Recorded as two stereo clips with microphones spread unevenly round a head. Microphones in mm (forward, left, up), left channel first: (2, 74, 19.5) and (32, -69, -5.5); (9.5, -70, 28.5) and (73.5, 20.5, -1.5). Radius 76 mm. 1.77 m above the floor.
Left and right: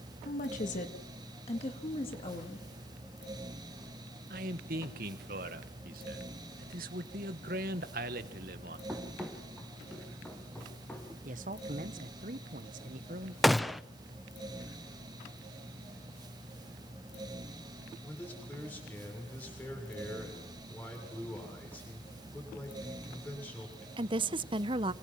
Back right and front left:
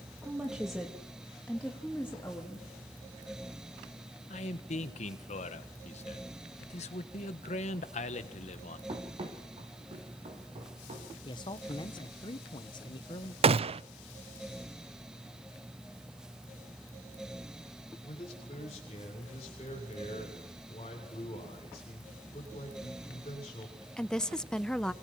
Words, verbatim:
How much is it? And to whom is it owing? I am thinking, Flora, he said, that this would be a grand island to live on. The assault commenced at three points on the early... With his clear skin and his fair hair and wide blue eyes, he looked like the conventional... And this has been her life.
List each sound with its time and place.
0.2 s a woman speaking: 140° left, 2.5 m; by 2.7 s 165° left, 3.5 m
4.3 s a man speaking: 115° right, 1.6 m
8.9 s running footsteps: 10° left, 4.5 m; by 11.1 s 25° left, 7 m
11.2 s a man speaking: 115° right, 0.9 m
13.4 s a gunshot: 15° left, 0.7 m
18.0 s a man speaking: straight behind, 7.5 m
24.0 s a woman speaking: 105° right, 0.7 m